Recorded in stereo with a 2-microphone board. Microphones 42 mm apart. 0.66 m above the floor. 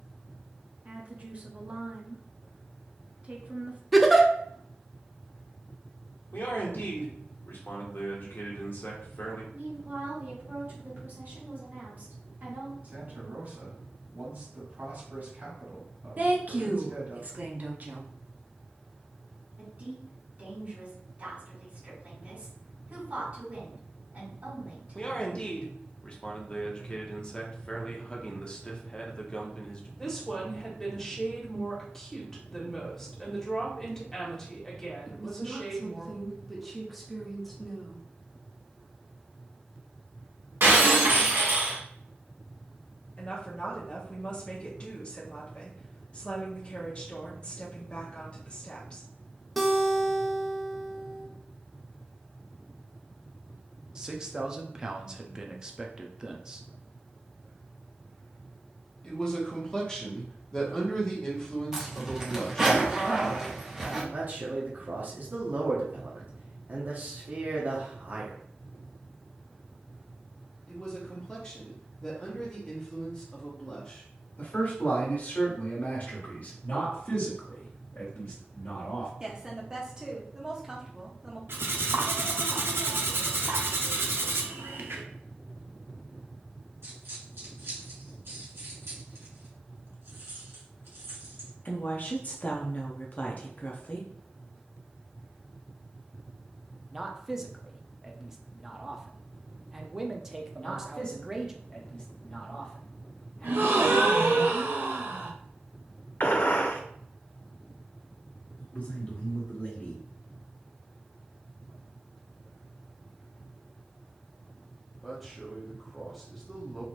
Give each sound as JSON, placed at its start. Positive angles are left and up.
{"t": 0.8, "sound": "a woman speaking", "side_deg": -35, "distance_m": 0.7}
{"t": 3.9, "sound": "a giggle", "side_deg": 0, "distance_m": 0.5}
{"t": 6.3, "sound": "a man speaking", "side_deg": 60, "distance_m": 1.3}
{"t": 9.5, "sound": "a woman speaking", "side_deg": -50, "distance_m": 1.8}
{"t": 12.8, "sound": "a man speaking", "side_deg": -50, "distance_m": 2.0}
{"t": 16.2, "sound": "a woman speaking", "side_deg": -40, "distance_m": 0.8}
{"t": 19.6, "sound": "a woman speaking", "side_deg": -35, "distance_m": 2.0}
{"t": 24.9, "sound": "a man speaking", "side_deg": 25, "distance_m": 0.8}
{"t": 30.0, "sound": "a woman speaking", "side_deg": 10, "distance_m": 1.4}
{"t": 35.1, "sound": "a woman speaking", "side_deg": 0, "distance_m": 1.1}
{"t": 40.6, "sound": "breaking glass", "side_deg": -75, "distance_m": 1.9}
{"t": 43.2, "sound": "a woman speaking", "side_deg": 25, "distance_m": 1.0}
{"t": 49.6, "sound": "a guitar", "side_deg": 0, "distance_m": 0.8}
{"t": 54.0, "sound": "a man speaking", "side_deg": -20, "distance_m": 0.5}
{"t": 59.0, "sound": "a man speaking", "side_deg": 20, "distance_m": 1.1}
{"t": 61.7, "sound": "a zipper", "side_deg": -15, "distance_m": 1.1}
{"t": 64.1, "sound": "a man speaking", "side_deg": -45, "distance_m": 0.8}
{"t": 70.7, "sound": "a man speaking", "side_deg": 20, "distance_m": 0.8}
{"t": 74.4, "sound": "a man speaking", "side_deg": 45, "distance_m": 1.8}
{"t": 76.6, "sound": "a man speaking", "side_deg": 40, "distance_m": 1.4}
{"t": 79.2, "sound": "a woman speaking", "side_deg": -20, "distance_m": 1.0}
{"t": 81.5, "sound": "cutlery clinking", "side_deg": -65, "distance_m": 0.6}
{"t": 86.8, "sound": "a dropped coin", "side_deg": -70, "distance_m": 2.0}
{"t": 91.7, "sound": "a woman speaking", "side_deg": 40, "distance_m": 0.6}
{"t": 96.9, "sound": "a man speaking", "side_deg": -10, "distance_m": 0.6}
{"t": 100.6, "sound": "a man speaking", "side_deg": 25, "distance_m": 1.0}
{"t": 103.4, "sound": "a gasp", "side_deg": -60, "distance_m": 0.6}
{"t": 106.2, "sound": "a gunshot", "side_deg": 55, "distance_m": 0.6}
{"t": 108.6, "sound": "a man speaking", "side_deg": 40, "distance_m": 1.5}
{"t": 115.0, "sound": "a man speaking", "side_deg": 0, "distance_m": 0.7}